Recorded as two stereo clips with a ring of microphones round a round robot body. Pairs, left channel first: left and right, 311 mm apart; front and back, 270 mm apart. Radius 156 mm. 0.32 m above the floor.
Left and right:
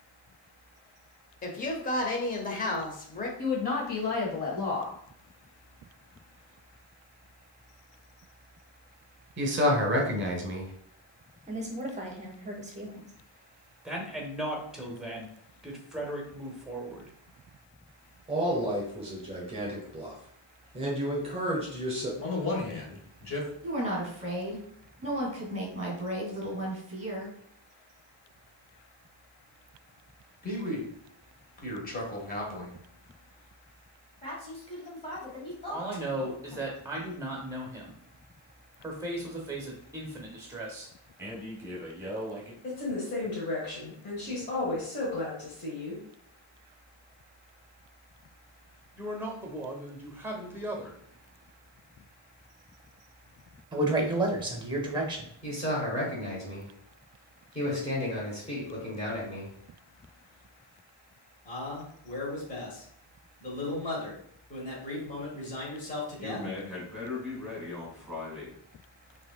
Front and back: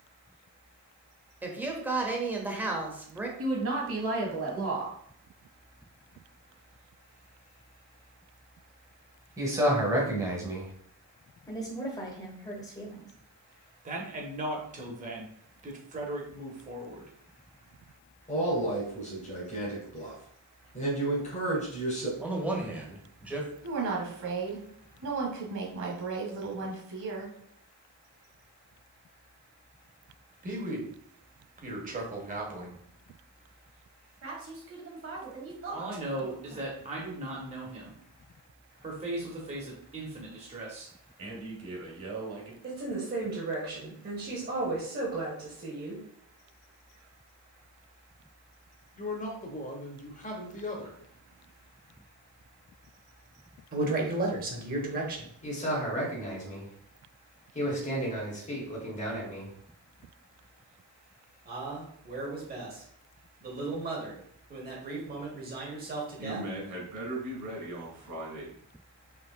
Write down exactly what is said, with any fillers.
If you've got any in the house, bring... You would not be liable at law. He saw her recognize me. And this mortified him and hurt his feelings. Then and not till then did Frederick move forward. All life was a gigantic bluff. And you encouraged yourself. On the one hand, Jeff... You were not afraid. No one could make my brave little one fear. Pee-wee. Peter chuckled happily. Perhaps you scooted them farther than you thought. All I know is that I did not know him. Her face was a face of infinite distress. Andy gave a yell like it. It's in the same direction, and she's always so glad to see you. You are not the one, and you haven't the other. I would write you letters under your direction. You saw her recognize me. He was standing on his feet, looking down at me. Ah, where was Bess? The little mother, who in that brief moment resigned herself to death? You men had better be ready on Friday.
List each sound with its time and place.
1.4 s a woman speaking: 105° left, 0.9 m
3.4 s a woman speaking: 150° left, 1.9 m
9.4 s a man speaking: 110° right, 1.0 m
11.5 s a woman speaking: 60° right, 0.9 m
13.8 s a man speaking: 175° right, 1.0 m
18.3 s a man speaking: 35° right, 1.6 m
22.2 s a man speaking: 100° left, 1.5 m
23.6 s a woman speaking: 160° right, 1.6 m
30.4 s a man speaking: 140° left, 1.4 m
34.2 s a woman speaking: 160° left, 2 m
35.7 s a man speaking: 155° right, 0.9 m
41.2 s a man speaking: 170° right, 1.9 m
42.6 s a woman speaking: 140° left, 1.4 m
49.0 s a man speaking: 15° right, 0.9 m
53.7 s a man speaking: 155° right, 0.9 m
55.4 s a man speaking: 40° left, 1.6 m
61.5 s a man speaking: 145° left, 1.6 m
66.2 s a man speaking: straight behind, 3 m